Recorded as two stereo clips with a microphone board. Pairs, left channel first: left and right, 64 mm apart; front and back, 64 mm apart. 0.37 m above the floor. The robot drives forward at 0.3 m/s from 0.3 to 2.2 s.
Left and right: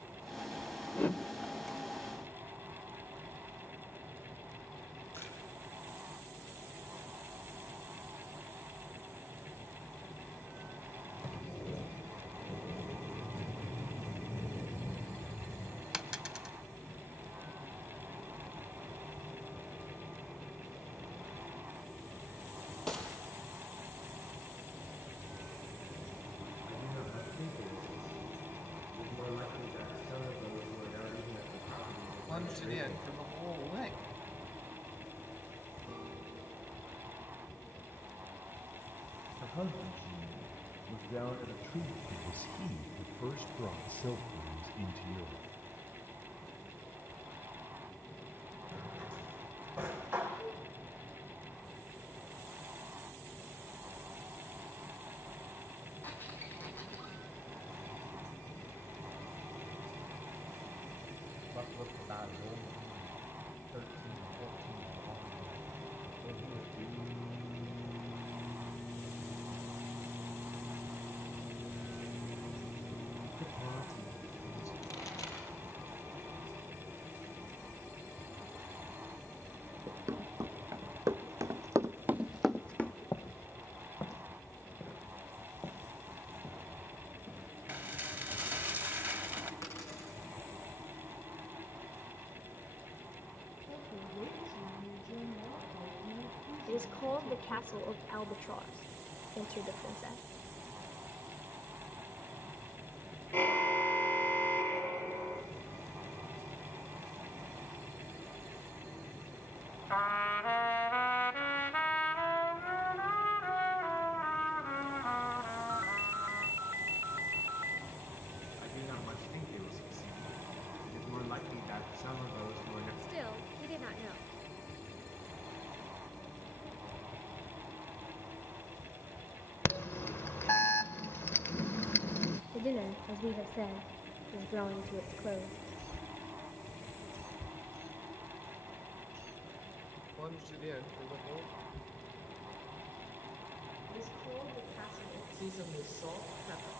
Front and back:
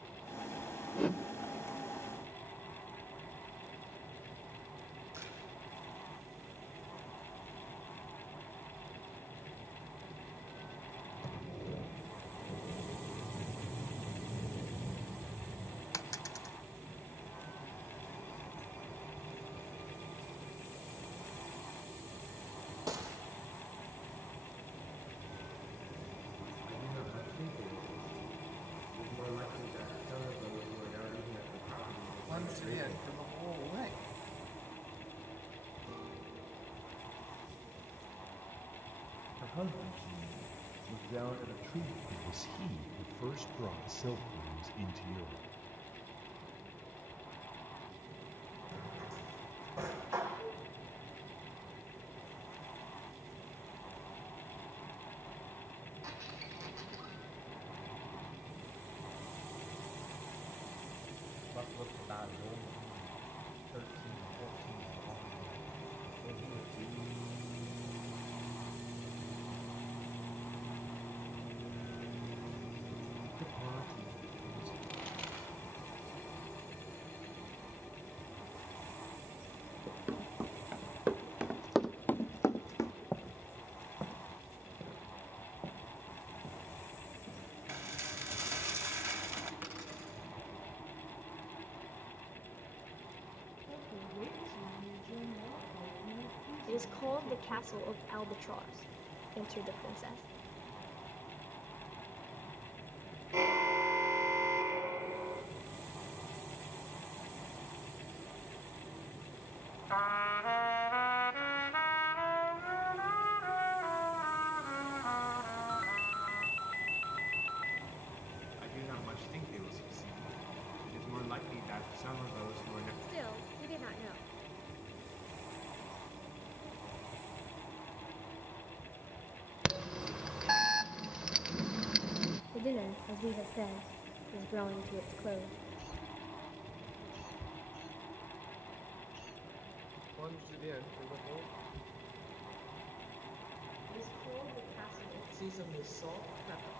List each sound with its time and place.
0.9 s a whoosh: 55° left, 0.9 m; by 1.2 s 60° left, 0.9 m
5.1 s a camera shutter: 140° left, 4 m
11.2 s a sliding door: 25° left, 2 m
15.9 s a dropped coin: 10° right, 1.1 m
22.9 s a gunshot: 170° left, 4.5 m
26.6 s a man speaking: 120° left, 5 m
32.1 s a man speaking: 170° left, 2 m
35.8 s a guitar: 155° right, 3.5 m
39.4 s a man speaking: 130° left, 1.9 m
42.1 s a man speaking: 105° left, 1.1 m
48.7 s a drawer: 155° right, 6.5 m
50.4 s a cowbell: 30° left, 2.5 m
56.0 s a squeak: 150° left, 4 m
61.5 s a man speaking: 120° right, 1.5 m
66.7 s singing: 55° left, 5 m
73.4 s a woman speaking: 110° left, 4 m
74.8 s a pop: 70° left, 6 m
79.9 s running footsteps: 125° right, 2.5 m; by 82.9 s 25° left, 1.0 m
83.0 s footsteps: 75° left, 1.4 m; by 87.5 s straight behind, 4 m
87.7 s dishes clattering: 145° right, 1.4 m
89.6 s a dropped coin: 120° left, 8 m
93.7 s a woman speaking: 80° left, 6.5 m
96.7 s a woman speaking: 60° left, 1.1 m
103.3 s a car horn: 145° left, 3.5 m
109.9 s a trumpet: 40° left, 1.8 m
115.7 s a ringtone: 80° right, 0.9 m
118.6 s a man speaking: 90° left, 3.5 m
123.0 s a woman speaking: 25° right, 0.8 m
129.7 s an alarm: 110° left, 0.6 m
132.5 s a woman speaking: 45° left, 1.1 m
135.8 s a cough: 125° right, 2 m
140.0 s a man speaking: 170° right, 0.9 m
141.5 s whispering: 145° left, 2 m
143.9 s a woman speaking: 135° left, 5.5 m
145.3 s a woman speaking: 150° right, 4 m